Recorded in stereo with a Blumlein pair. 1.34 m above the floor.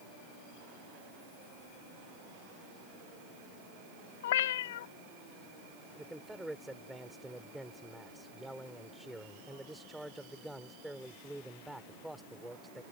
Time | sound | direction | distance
4.2 | a cat meowing | 55° left | ?
6.0 | a man speaking | 5° right | ?